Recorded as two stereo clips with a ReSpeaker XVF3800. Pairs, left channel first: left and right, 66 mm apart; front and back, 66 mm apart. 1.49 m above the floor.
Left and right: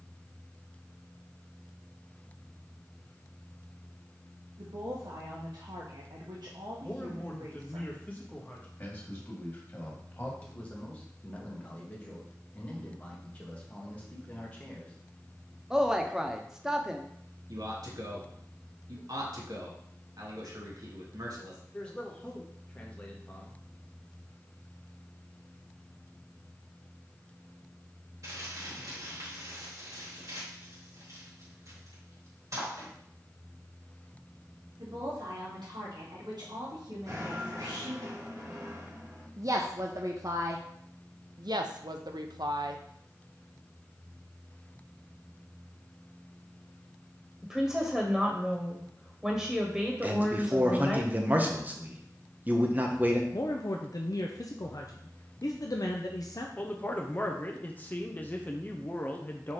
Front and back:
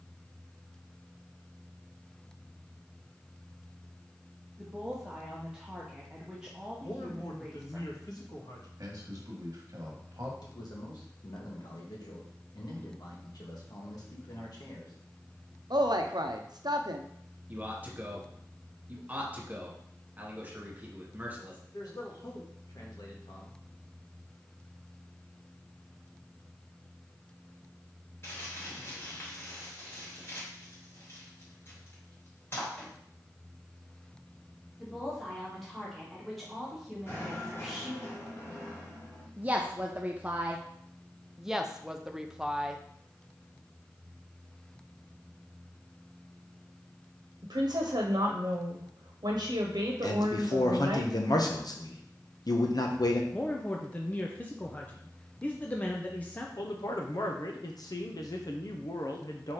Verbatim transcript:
The bullseye on the target at which all the More human important than mere races. physical hygiene. Hence, this belief cannot possibly. It was the most melancholy vigil, inhibited by each of us falling asleep in our chairs. Oh, I cried. Stop him. You ought to go. You ought to go. Alyosha repeated with merciless, "There's little hope," translated Tom. The bullseye on the target at which all the human race are shooting. Yes, was the reply. Yes, was the reply. The princess had not known, when she obeyed the and orders before of the hunting them mercilessly, you would not wait. More important than mere physical hygiene is the demand that he sample. On the part of Margaret, it seemed as if a new world had dawned.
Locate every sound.
4.6 s a woman speaking: 100° right, 1.0 m
6.8 s a man speaking: 25° left, 1.7 m
8.8 s a man speaking: 145° left, 1.4 m
10.4 s a man speaking: 20° left, 1.7 m
15.7 s a man speaking: 170° right, 0.7 m
17.5 s a man speaking: 110° right, 2 m
21.7 s a man speaking: 20° left, 1.6 m
28.2 s crumpling: 50° right, 3 m
34.8 s a woman speaking: 90° right, 2.5 m
37.1 s knocking: 50° right, 1.7 m
39.4 s a woman speaking: 115° right, 0.6 m
41.4 s a woman speaking: 95° right, 0.7 m
47.4 s a woman speaking: 170° right, 1.0 m
50.0 s a man speaking: 25° right, 1.0 m
53.3 s a man speaking: 65° left, 0.6 m
56.6 s a man speaking: 25° left, 0.7 m